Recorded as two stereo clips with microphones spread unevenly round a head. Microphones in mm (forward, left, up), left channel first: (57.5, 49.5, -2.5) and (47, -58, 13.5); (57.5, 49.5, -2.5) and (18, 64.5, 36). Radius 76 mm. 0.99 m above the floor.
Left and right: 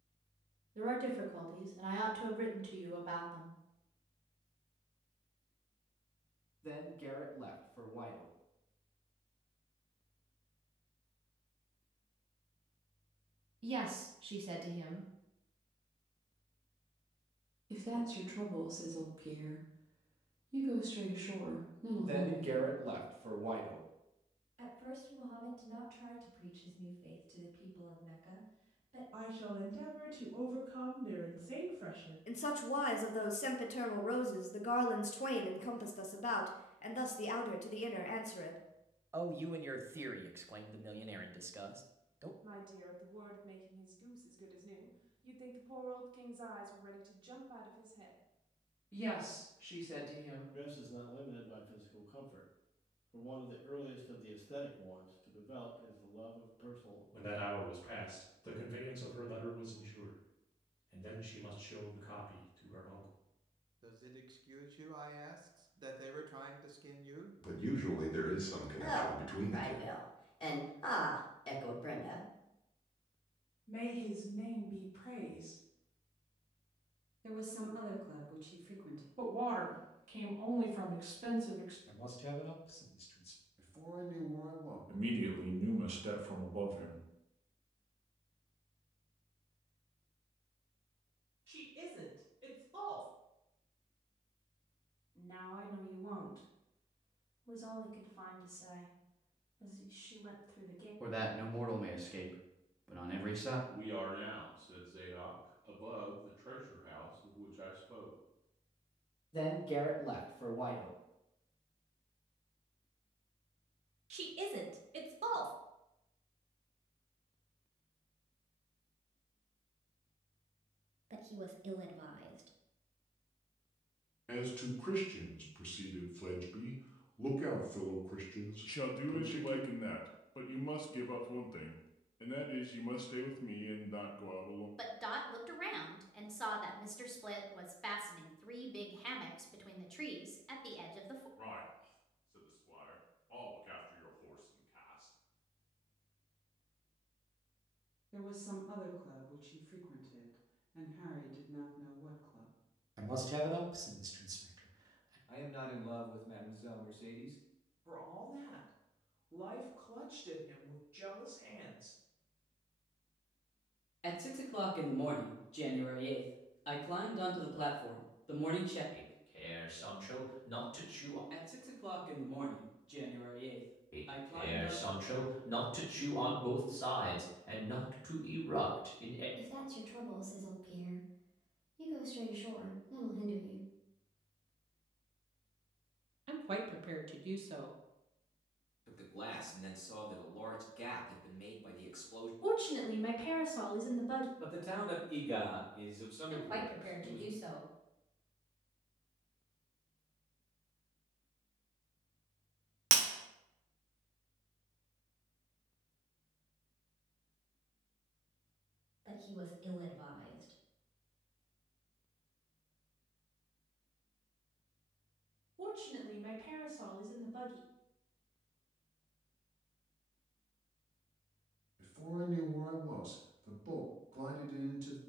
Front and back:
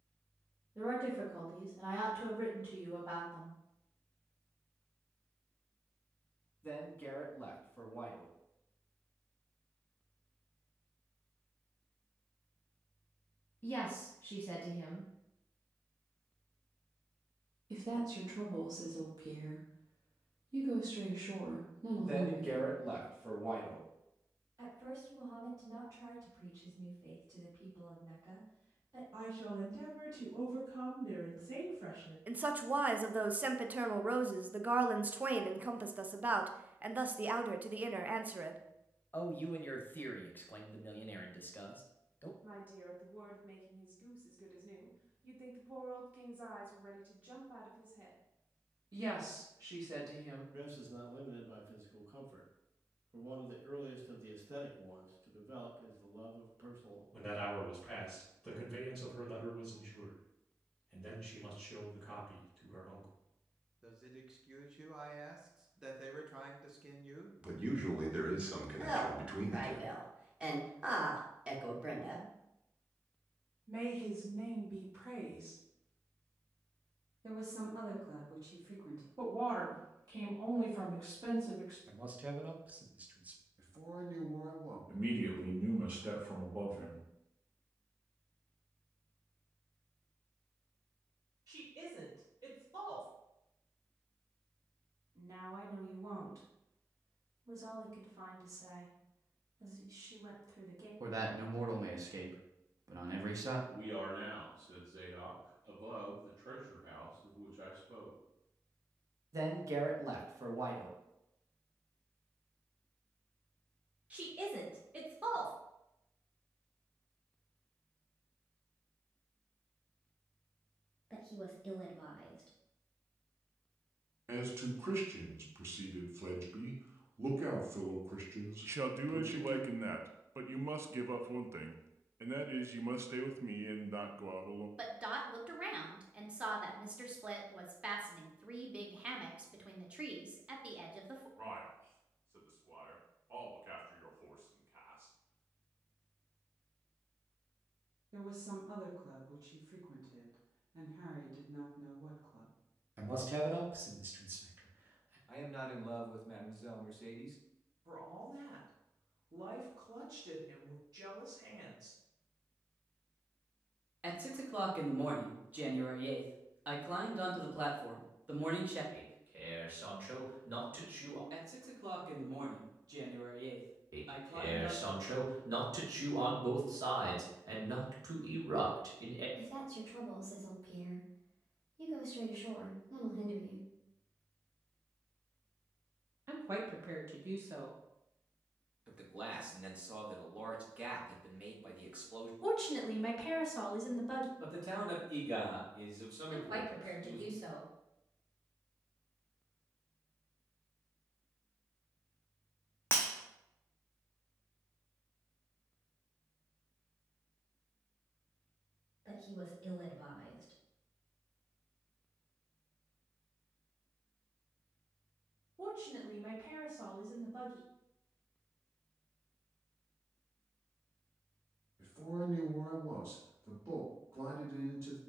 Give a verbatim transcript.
There are difficulties, and I ought to have written to you about them. Then Garrett left for Whitehall. Yes, she said to him. If that's your trouble, says old Pierre, you go straight ashore. None then Garrett left for Whitehall. At first Muhammad did not try to preach his new faith to the people of Mecca, but I shall endeavor to overcome their insane freshness. In such wise of those sempiternal roses the garlands twain encompassed us about, and thus the outer to the inner answered. Oh, you and your theory, exclaimed the millionaire in disgust. Don't. My dear, at the word of making his goose as good as new, you'd think the poor old king's eyes were ready to jump out of his head. Yes, she said to him. Dress is not limited by physical comfort. For one of the earliest of the aesthetic wants to develop is the love of personal... When that hour was past, the conveyance of her letter was ensured, and then she must show the copy to her uncle. Does it excuse you, I asked, that they were trying to skin you? But usually there is some connection oh, between the two. Right, Bill. And ah, echoed Brenda. May his name be praised. There was some other club which he frequented. But water came only from expensive exp I must have it up, said Mister Before I knew where I was. Immediately Numa stepped from above him. She isn't. It's false. Now I know you won't, was all he could find to say, as she went through the gate. For that no mortal may escape, but on every side. We are now, said Zadok, above the treasure house of which I spoke. Then Garrett left for Whitehall. She isn't. It's false. But he was ill-advised. As to Christians, proceeded Fledgeby, look out, fellow Christians. Shall do as you like in that, but you must give up one thing, and that is you must stay with me and not go out alone. But Dot looked around and saw that Mister Split was fastening three big hammocks between the trees at the edge of the forest. Right, said the squire. I'll look after your horse and cast. There was some other club which he frequented, and Harry did not know what club. I must have it up, said Mister Inspector. I am not in love with Mademoiselle Mercedes. For all that, life clutched at him with jealous hands. At six o'clock in the morning, January eighth, I climbed onto the platform, the morning check. Care, Sancho, not to chew on. At six o'clock in the morning, January eighth, I climbed Care, Sancho, not to chew on both sides, and not to erupt in If that's your trouble, says old Pierre, you go straight ashore, that'll hinder you. I'm quite prepared to do so. Took the glass and then saw that a large gap had been made by the explosion. Fortunately, my parasol is in the buggy. But the town of Iga is of some I'm quite prepared to do so. But he was ill-advised. Fortunately, my parasol is in the buggy. Before I knew where I was, the boat glided into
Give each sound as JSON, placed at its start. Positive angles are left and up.
{"t": 0.8, "sound": "a woman speaking", "azimuth_deg": -120, "distance_m": 1.1}
{"t": 6.6, "sound": "a man speaking", "azimuth_deg": 25, "distance_m": 1.2}
{"t": 13.6, "sound": "a woman speaking", "azimuth_deg": -55, "distance_m": 0.7}
{"t": 17.7, "sound": "a woman speaking", "azimuth_deg": -165, "distance_m": 1.0}
{"t": 22.1, "sound": "a man speaking", "azimuth_deg": -90, "distance_m": 0.9}
{"t": 24.6, "sound": "a woman speaking", "azimuth_deg": -135, "distance_m": 1.8}
{"t": 29.1, "sound": "a woman speaking", "azimuth_deg": -155, "distance_m": 1.8}
{"t": 32.3, "sound": "a woman speaking", "azimuth_deg": 95, "distance_m": 0.5}
{"t": 39.1, "sound": "a man speaking", "azimuth_deg": -25, "distance_m": 0.6}
{"t": 42.4, "sound": "a woman speaking", "azimuth_deg": -90, "distance_m": 0.7}
{"t": 48.9, "sound": "a woman speaking", "azimuth_deg": 160, "distance_m": 1.3}
{"t": 50.5, "sound": "a man speaking", "azimuth_deg": 115, "distance_m": 1.1}
{"t": 57.1, "sound": "a man speaking", "azimuth_deg": 35, "distance_m": 1.8}
{"t": 63.8, "sound": "a man speaking", "azimuth_deg": -60, "distance_m": 0.5}
{"t": 67.4, "sound": "a man speaking", "azimuth_deg": 65, "distance_m": 1.3}
{"t": 68.8, "sound": "a woman speaking", "azimuth_deg": 65, "distance_m": 1.3}
{"t": 73.7, "sound": "a woman speaking", "azimuth_deg": 110, "distance_m": 1.6}
{"t": 77.2, "sound": "a woman speaking", "azimuth_deg": -140, "distance_m": 0.9}
{"t": 79.2, "sound": "a woman speaking", "azimuth_deg": -140, "distance_m": 1.2}
{"t": 81.9, "sound": "a man speaking", "azimuth_deg": 80, "distance_m": 0.6}
{"t": 83.6, "sound": "a man speaking", "azimuth_deg": -165, "distance_m": 0.7}
{"t": 84.9, "sound": "a man speaking", "azimuth_deg": -100, "distance_m": 0.8}
{"t": 91.5, "sound": "a woman speaking", "azimuth_deg": -170, "distance_m": 2.0}
{"t": 95.2, "sound": "a woman speaking", "azimuth_deg": 145, "distance_m": 1.3}
{"t": 101.0, "sound": "a man speaking", "azimuth_deg": 150, "distance_m": 0.6}
{"t": 103.7, "sound": "a man speaking", "azimuth_deg": -165, "distance_m": 0.9}
{"t": 109.3, "sound": "a man speaking", "azimuth_deg": 135, "distance_m": 0.9}
{"t": 114.1, "sound": "a woman speaking", "azimuth_deg": -100, "distance_m": 0.7}
{"t": 121.1, "sound": "a woman speaking", "azimuth_deg": -80, "distance_m": 0.7}
{"t": 124.3, "sound": "a man speaking", "azimuth_deg": 95, "distance_m": 0.9}
{"t": 128.6, "sound": "a man speaking", "azimuth_deg": 95, "distance_m": 0.5}
{"t": 134.8, "sound": "a woman speaking", "azimuth_deg": 20, "distance_m": 0.8}
{"t": 141.4, "sound": "a man speaking", "azimuth_deg": 110, "distance_m": 1.5}
{"t": 148.1, "sound": "a woman speaking", "azimuth_deg": 160, "distance_m": 0.8}
{"t": 153.0, "sound": "a man speaking", "azimuth_deg": -95, "distance_m": 0.6}
{"t": 155.3, "sound": "a man speaking", "azimuth_deg": 55, "distance_m": 1.5}
{"t": 157.8, "sound": "a woman speaking", "azimuth_deg": -175, "distance_m": 1.1}
{"t": 164.0, "sound": "a man speaking", "azimuth_deg": 90, "distance_m": 1.3}
{"t": 168.9, "sound": "a man speaking", "azimuth_deg": 90, "distance_m": 1.8}
{"t": 171.3, "sound": "a man speaking", "azimuth_deg": 175, "distance_m": 1.0}
{"t": 173.9, "sound": "a man speaking", "azimuth_deg": 150, "distance_m": 1.1}
{"t": 179.4, "sound": "a woman speaking", "azimuth_deg": 175, "distance_m": 1.8}
{"t": 186.3, "sound": "a woman speaking", "azimuth_deg": -120, "distance_m": 0.5}
{"t": 188.9, "sound": "a man speaking", "azimuth_deg": 90, "distance_m": 1.1}
{"t": 192.4, "sound": "a woman speaking", "azimuth_deg": 45, "distance_m": 1.4}
{"t": 194.4, "sound": "a man speaking", "azimuth_deg": 170, "distance_m": 1.4}
{"t": 196.3, "sound": "a woman speaking", "azimuth_deg": -175, "distance_m": 1.2}
{"t": 202.9, "sound": "breaking glass", "azimuth_deg": -115, "distance_m": 0.6}
{"t": 209.1, "sound": "a woman speaking", "azimuth_deg": -155, "distance_m": 1.9}
{"t": 215.6, "sound": "a woman speaking", "azimuth_deg": -120, "distance_m": 1.0}
{"t": 221.8, "sound": "a man speaking", "azimuth_deg": -125, "distance_m": 1.5}